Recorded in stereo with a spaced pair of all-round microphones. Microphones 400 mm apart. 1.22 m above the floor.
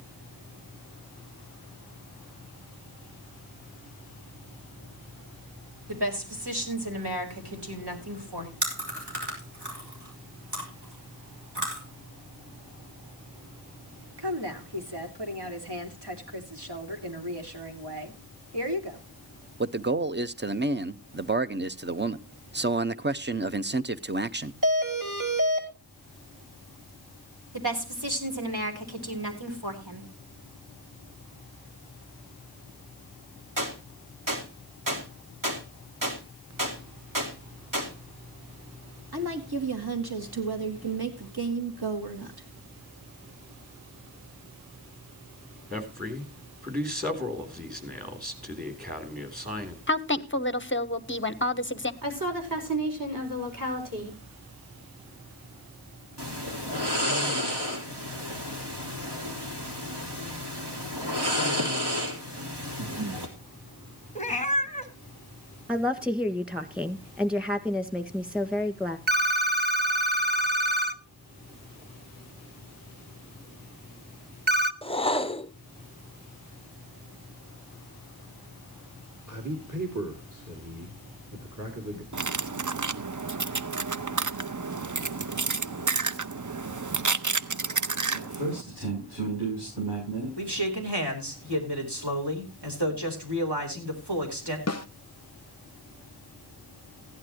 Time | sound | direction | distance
5.9 | a woman speaking | 80° right | 4.5 m
8.6 | chewing | 80° right | 6 m
14.2 | a woman speaking | 85° right | 3 m
19.6 | a man speaking | 25° right (ahead or behind) | 0.6 m
24.6 | a doorbell | 50° right (ahead or behind) | 4 m
27.5 | a woman speaking | 70° right (ahead or behind) | 4 m
33.6 | a gunshot | 50° right (ahead or behind) | 4 m
39.1 | a woman speaking | 65° right (ahead or behind) | 2.5 m
45.7 | a man speaking | 20° right (ahead or behind) | 3.5 m
49.9 | a woman speaking | 30° left (ahead or behind) | 1.0 m
52.0 | a woman speaking | 55° right (ahead or behind) | 5.5 m
56.2 | snoring | 80° right | 3.5 m
62.8 | breathing | 65° right (ahead or behind) | 1.4 m
64.2 | a cat meowing | 15° left (ahead or behind) | 1.8 m
65.7 | a woman speaking | centre (ahead or behind) | 1.6 m
69.1 | a phone ringing | 25° right (ahead or behind) | 0.7 m
74.8 | a whoosh | 15° left (ahead or behind) | 0.6 m
79.3 | a man speaking | 50° right (ahead or behind) | 3 m
82.1 | cutlery clinking | 50° right (ahead or behind) | 0.6 m
88.1 | a man speaking | 70° right (ahead or behind) | 10 m
90.4 | a man speaking | 80° right | 4.5 m
94.7 | a snare drum | 40° left (ahead or behind) | 0.7 m